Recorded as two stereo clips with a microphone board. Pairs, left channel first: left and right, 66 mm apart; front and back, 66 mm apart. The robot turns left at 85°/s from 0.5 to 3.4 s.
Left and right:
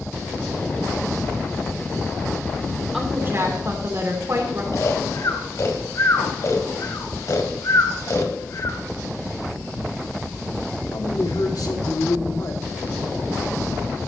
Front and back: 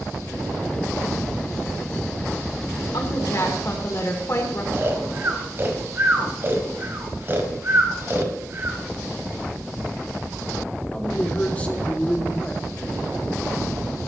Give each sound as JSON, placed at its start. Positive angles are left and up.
{"t": 2.9, "sound": "a woman speaking", "azimuth_deg": -5, "distance_m": 3.0}
{"t": 4.7, "sound": "snoring", "azimuth_deg": 125, "distance_m": 2.0}
{"t": 10.9, "sound": "a man speaking", "azimuth_deg": 70, "distance_m": 2.5}